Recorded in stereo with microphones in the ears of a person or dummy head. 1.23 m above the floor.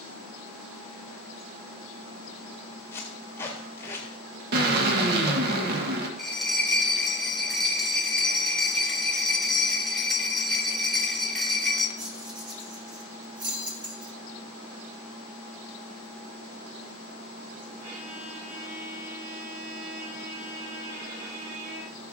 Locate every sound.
2.9 s tape being pulled: 15° left (ahead or behind), 1.4 m
4.5 s a drill: 55° right (ahead or behind), 1.0 m
6.2 s a bell: centre (ahead or behind), 1.1 m
12.0 s keys jangling: 30° right (ahead or behind), 3 m
17.8 s a violin: 60° right (ahead or behind), 4 m